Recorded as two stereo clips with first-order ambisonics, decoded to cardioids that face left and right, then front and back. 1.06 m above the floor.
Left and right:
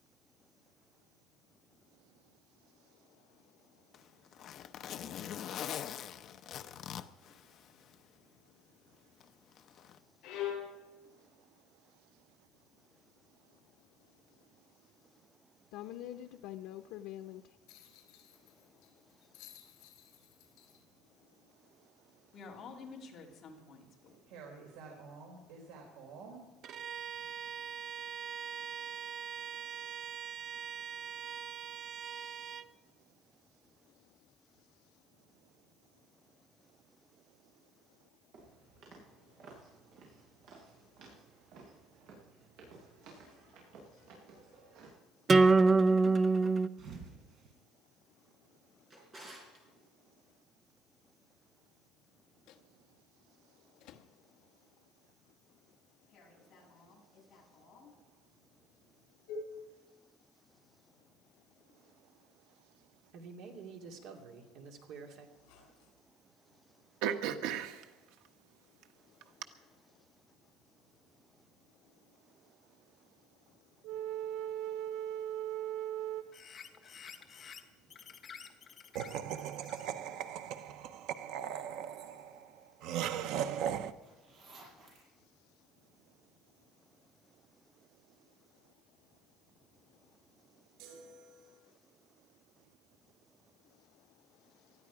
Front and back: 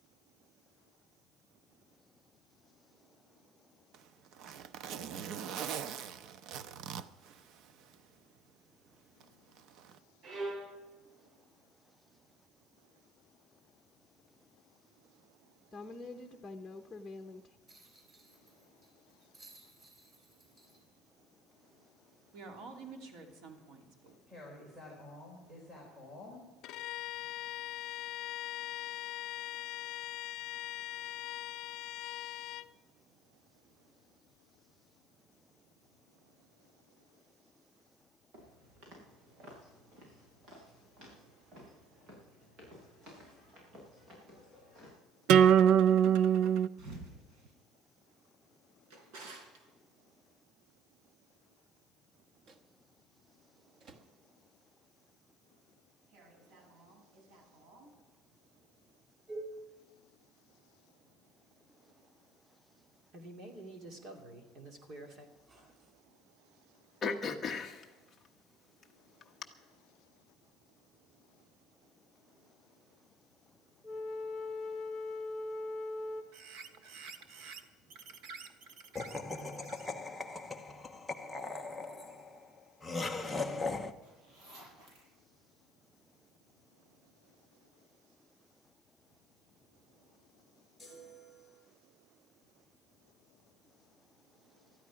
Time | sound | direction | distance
3.9 | a zipper | 140° left | 0.6 m
10.2 | a violin | 135° left | 9.5 m
15.7 | a woman speaking | 80° left | 0.8 m
17.7 | a rattle | 120° left | 3.5 m
22.3 | a woman speaking | 150° left | 3.5 m
24.3 | a woman speaking | 105° right | 4 m
26.6 | a violin | 40° right | 0.6 m
38.3 | footsteps | 140° right | 7 m
45.3 | a guitar | 160° right | 0.5 m
46.8 | a thud | 140° right | 3 m
48.9 | a drawer | 160° right | 4 m
52.5 | a microwave | 125° left | 1.1 m
56.1 | a woman speaking | 155° left | 9.5 m
59.3 | dishes clattering | 105° left | 6 m
63.1 | a man speaking | 125° right | 2.5 m
65.4 | a squeak | 110° left | 7 m
67.0 | throat clearing | 70° right | 1.1 m
73.8 | a flute | 80° right | 1.5 m
76.3 | a bird | 155° left | 1.3 m
79.0 | laughter | 85° right | 0.9 m
84.0 | a zipper | 145° right | 7.5 m
90.8 | a chime | 95° right | 6 m